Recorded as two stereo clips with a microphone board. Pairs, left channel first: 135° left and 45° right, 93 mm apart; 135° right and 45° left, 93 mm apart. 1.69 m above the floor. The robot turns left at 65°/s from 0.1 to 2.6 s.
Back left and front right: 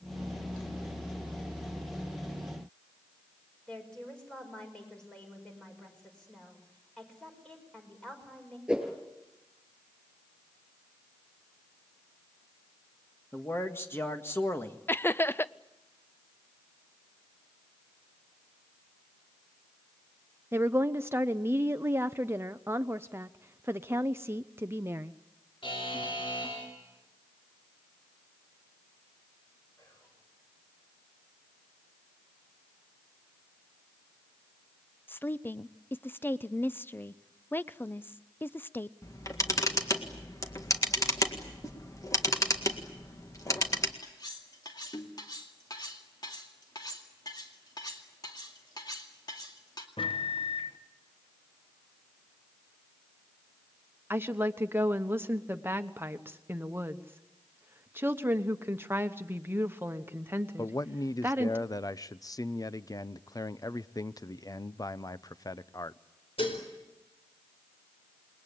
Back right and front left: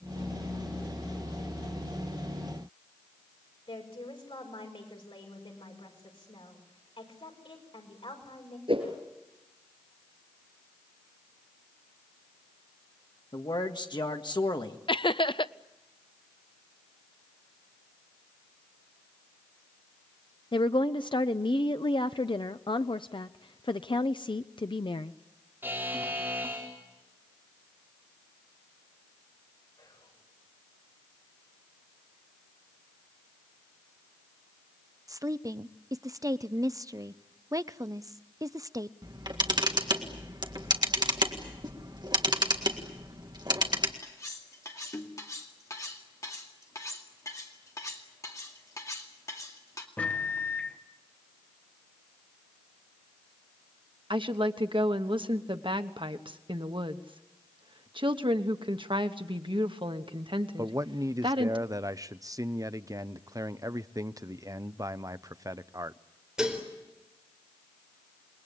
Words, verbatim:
Their dearest love mine makers lay within my breast of snow. Accept it and the alpine nymph. The words jarred sorely. They were going to start immediately after dinner on horseback for the county seat to be married. Sleeping is the state of mystery. Wakefulness is the state. I should like to go and listen to the bagpipes in the woods. Children who contrive to be beautiful and contented. But what need is that there that I should sin yet again, declaring everything to the end by my prophetic art?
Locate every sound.
3.7 s a woman speaking: 145° right, 6 m
8.7 s a whoosh: 35° left, 5.5 m
13.3 s a man speaking: 160° right, 1.6 m
14.9 s laughter: 160° right, 0.6 m
20.5 s a woman speaking: 110° right, 0.6 m
25.6 s a buzzer: 110° left, 5 m
29.8 s whispering: 170° right, 9 m
35.1 s a woman speaking: 75° left, 0.6 m
39.0 s a camera shutter: 80° left, 1.8 m
44.0 s cutlery clinking: 175° left, 2 m
50.0 s a microwave: 155° left, 1.4 m
54.1 s a woman speaking: 20° left, 1.2 m
60.6 s a man speaking: 90° left, 0.6 m
66.4 s dishes clattering: 130° left, 4.5 m